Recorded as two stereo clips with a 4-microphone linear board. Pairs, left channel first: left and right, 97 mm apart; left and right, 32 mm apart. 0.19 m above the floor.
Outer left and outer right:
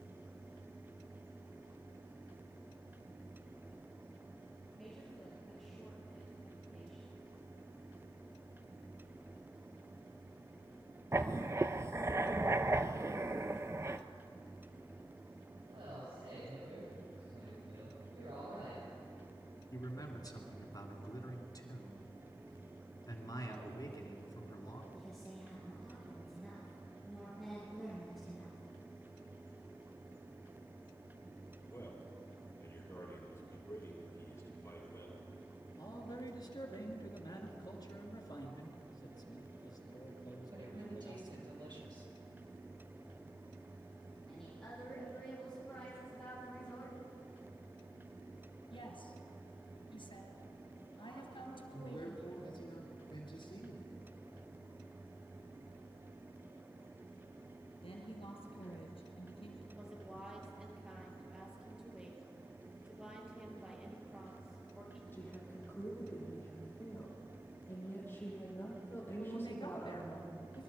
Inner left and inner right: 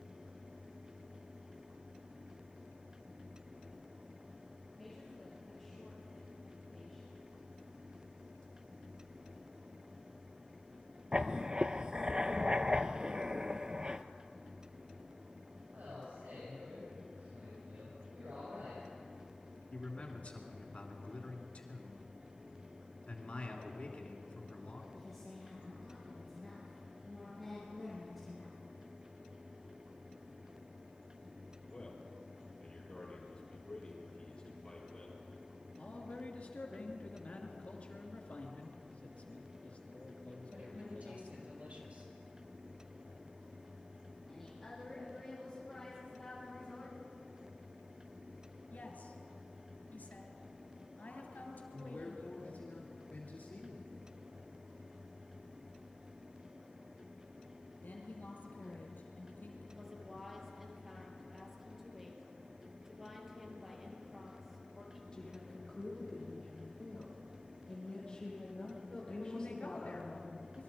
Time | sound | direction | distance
4.8 | a woman speaking | centre (ahead or behind) | 3.5 m
11.1 | writing | 35° right (ahead or behind) | 0.5 m
15.7 | a man speaking | 80° right | 7.5 m
19.7 | a man speaking | 45° left (ahead or behind) | 2.5 m
24.9 | a woman speaking | centre (ahead or behind) | 3.5 m
31.7 | a man speaking | 30° left (ahead or behind) | 4.5 m
35.8 | a man speaking | 45° left (ahead or behind) | 2.5 m
40.5 | a woman speaking | 55° right (ahead or behind) | 5 m
44.3 | a woman speaking | 5° left (ahead or behind) | 6 m
48.7 | a woman speaking | 65° left (ahead or behind) | 3 m
51.7 | a man speaking | 60° left (ahead or behind) | 3 m
57.8 | a woman speaking | 75° left (ahead or behind) | 4 m
59.7 | a woman speaking | 10° right (ahead or behind) | 4 m
65.1 | a woman speaking | 20° left (ahead or behind) | 5.5 m
69.2 | a woman speaking | 60° left (ahead or behind) | 3 m